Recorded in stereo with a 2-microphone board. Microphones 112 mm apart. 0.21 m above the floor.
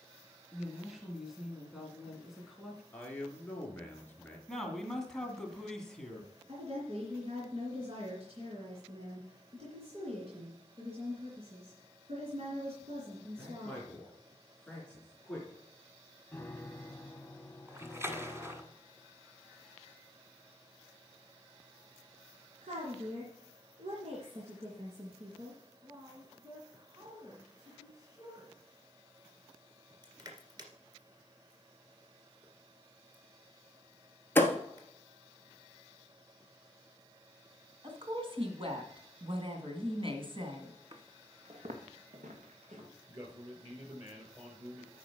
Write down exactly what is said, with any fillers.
The National Museum of Valladolid is a collection. I am no man's man. Now, we must have the police here. Evidently, he had no desire to terrorize the man, and to conciliate him for his own purposes, for his manner was pleasant and suave. Michael, Francis, quick. Cloudy, dear, what makes such a difference in people? Why, their color, to be sure. Of course he wept, whatever he may say. Government needed a man upon whom it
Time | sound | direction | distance
0.5 | a woman speaking | 5° right (ahead or behind) | 2.0 m
2.9 | a man speaking | 15° left (ahead or behind) | 2.5 m
4.5 | a man speaking | 5° left (ahead or behind) | 2.0 m
6.5 | a woman speaking | 60° right (ahead or behind) | 3 m
13.4 | a man speaking | 10° left (ahead or behind) | 3 m
16.3 | a piano | 20° left (ahead or behind) | 0.7 m
17.7 | a splash | 20° right (ahead or behind) | 1.2 m
22.6 | a woman speaking | 60° right (ahead or behind) | 2 m
25.8 | a woman speaking | 30° right (ahead or behind) | 2.0 m
30.0 | crushing | 35° right (ahead or behind) | 2 m
34.4 | a thud | 15° left (ahead or behind) | 1.1 m
37.8 | a woman speaking | 50° right (ahead or behind) | 2.0 m
40.9 | footsteps | 40° right (ahead or behind) | 1.1 m
43.1 | a man speaking | 35° right (ahead or behind) | 3 m